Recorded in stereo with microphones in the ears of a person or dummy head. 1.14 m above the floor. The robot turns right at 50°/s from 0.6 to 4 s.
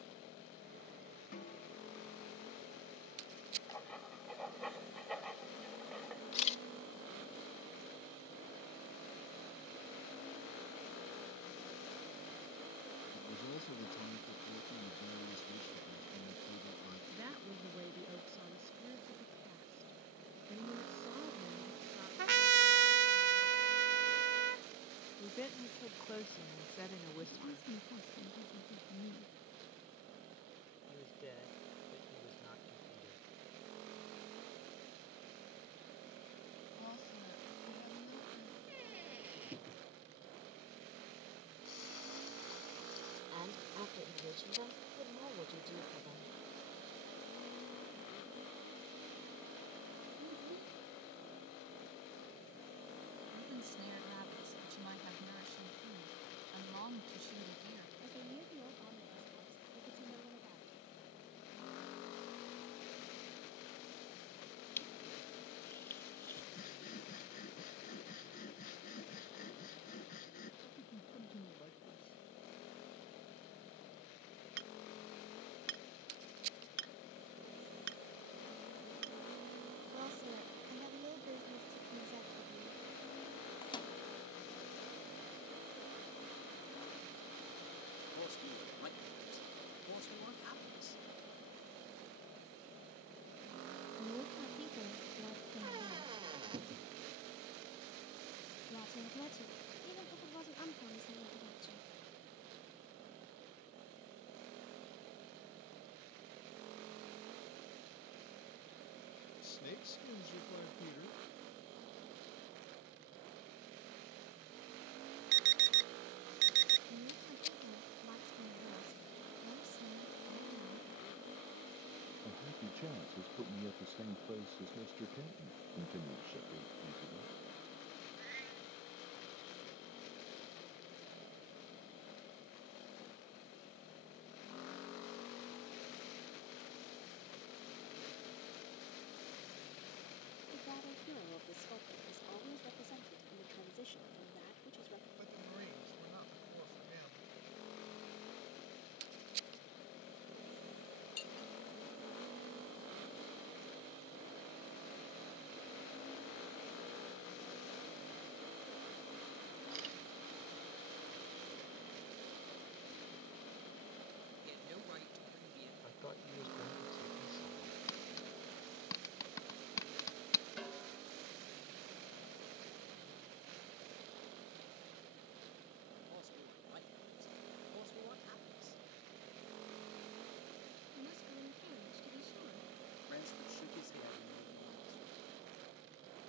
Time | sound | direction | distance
1.3 | a snare drum | 45° left (ahead or behind) | ?
3.7 | writing | 20° left (ahead or behind) | ?
6.3 | a camera shutter | 35° left (ahead or behind) | ?
13.1 | a man speaking | 65° left (ahead or behind) | ?
17.1 | a woman speaking | 15° right (ahead or behind) | ?
22.2 | a trumpet | 50° right (ahead or behind) | ?
25.2 | a woman speaking | 10° left (ahead or behind) | ?
27.2 | a woman speaking | 65° left (ahead or behind) | ?
30.9 | a man speaking | 10° left (ahead or behind) | ?
36.8 | a woman speaking | 50° left (ahead or behind) | ?
38.7 | a squeak | 10° right (ahead or behind) | ?
41.6 | a splash | 85° left | ?
43.3 | a woman speaking | 30° right (ahead or behind) | ?
50.2 | a child speaking | 65° right (ahead or behind) | ?
53.3 | a woman speaking | 70° right (ahead or behind) | ?
58.0 | a woman speaking | 5° right (ahead or behind) | ?
64.8 | crushing | 10° left (ahead or behind) | ?
66.5 | sawing | 45° left (ahead or behind) | ?
70.6 | a man speaking | 30° left (ahead or behind) | ?
74.6 | hammering | 60° right (ahead or behind) | ?
79.9 | a woman speaking | 35° right (ahead or behind) | ?
83.6 | a microwave | 25° left (ahead or behind) | ?
88.1 | a man speaking | 75° left (ahead or behind) | ?
94.0 | a woman speaking | centre (ahead or behind) | ?
95.6 | a squeak | 20° right (ahead or behind) | ?
98.7 | a woman speaking | 20° left (ahead or behind) | ?
109.4 | a man speaking | 50° left (ahead or behind) | ?
115.3 | an alarm | 65° right (ahead or behind) | ?
116.9 | a woman speaking | 75° right (ahead or behind) | ?
122.2 | a man speaking | 5° right (ahead or behind) | ?
128.2 | a cat meowing | 65° right (ahead or behind) | ?
140.5 | a woman speaking | 45° left (ahead or behind) | ?
145.2 | a woman speaking | 80° right | ?
151.2 | breaking glass | 50° left (ahead or behind) | ?
159.7 | a camera shutter | 45° right (ahead or behind) | ?
164.4 | a woman speaking | 55° right (ahead or behind) | ?
165.8 | a man speaking | 20° left (ahead or behind) | ?
167.9 | tapping | 20° left (ahead or behind) | ?
170.6 | a snare drum | centre (ahead or behind) | ?
176.1 | a man speaking | 55° right (ahead or behind) | ?
180.9 | a woman speaking | 60° right (ahead or behind) | ?
183.1 | a man speaking | 75° left (ahead or behind) | ?